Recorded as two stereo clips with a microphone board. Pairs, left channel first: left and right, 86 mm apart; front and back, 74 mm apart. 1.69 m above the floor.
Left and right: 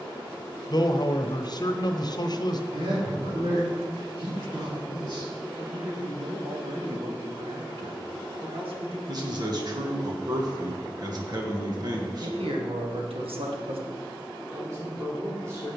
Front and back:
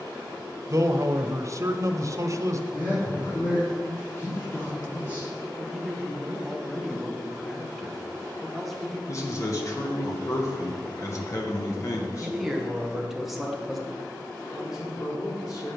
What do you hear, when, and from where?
0.7 s a man speaking: 130° left, 0.8 m
2.7 s a man speaking: 55° right, 3.5 m
5.6 s a man speaking: 90° right, 1.7 m
9.1 s a man speaking: 50° right, 1.7 m
12.2 s a man speaking: 95° right, 1.6 m
14.5 s a man speaking: 35° right, 4 m